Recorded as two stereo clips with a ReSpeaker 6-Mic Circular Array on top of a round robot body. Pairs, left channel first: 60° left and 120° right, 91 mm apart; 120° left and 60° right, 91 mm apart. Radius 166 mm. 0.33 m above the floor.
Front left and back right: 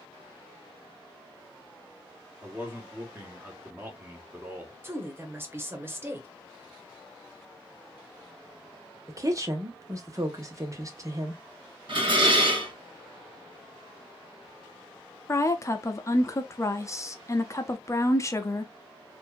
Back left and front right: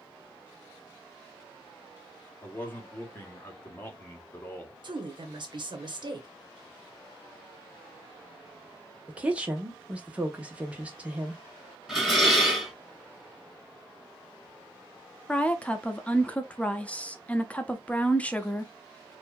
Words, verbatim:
I wasn't looking at the mountain at all. Truly, there must be some mistake. The kitchen was the focus of interest to him. Fry a cup of uncooked rice and a cup of brown sugar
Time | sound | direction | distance
2.4 | a man speaking | straight behind | 1.7 m
4.8 | a woman speaking | 60° right | 1.6 m
9.1 | a woman speaking | 125° right | 1.4 m
11.9 | dishes clattering | 150° right | 2.5 m
15.3 | a woman speaking | 55° left | 0.9 m